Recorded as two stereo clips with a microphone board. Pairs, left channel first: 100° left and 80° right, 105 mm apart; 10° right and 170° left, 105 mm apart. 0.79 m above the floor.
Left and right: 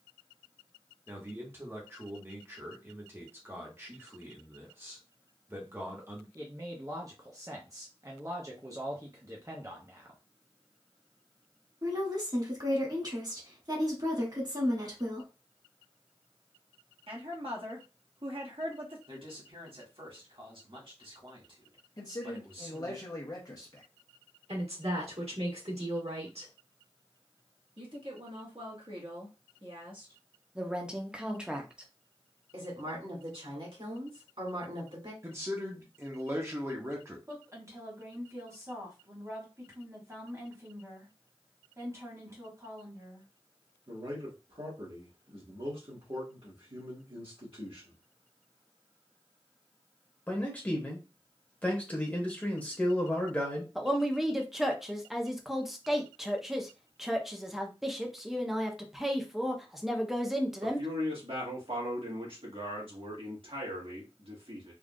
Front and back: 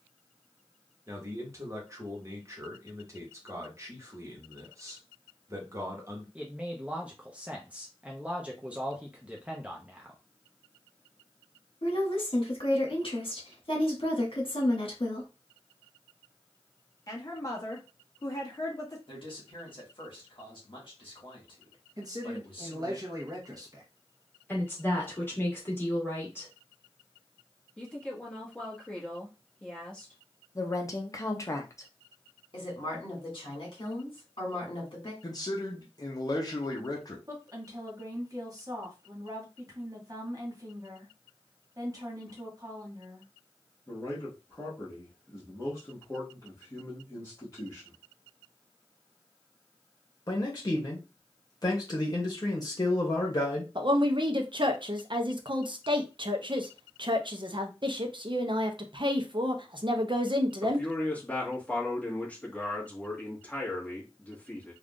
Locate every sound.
1.1 s a man speaking: 135° right, 1.2 m
6.3 s a man speaking: 115° right, 0.6 m
11.8 s a woman speaking: 35° right, 1.4 m
17.1 s a woman speaking: 65° right, 0.9 m
19.1 s a man speaking: 50° right, 1.6 m
22.0 s a man speaking: 135° left, 0.8 m
24.5 s a woman speaking: 80° right, 1.8 m
27.8 s a woman speaking: 90° right, 1.4 m
30.6 s a woman speaking: 10° right, 0.7 m
32.5 s a woman speaking: 50° right, 2.0 m
35.2 s a man speaking: 35° right, 0.7 m
37.3 s a woman speaking: 135° right, 1.4 m
43.9 s a man speaking: 70° right, 1.4 m
50.3 s a man speaking: 30° left, 0.8 m
53.8 s a woman speaking: 165° right, 0.6 m
60.6 s a man speaking: 85° right, 1.5 m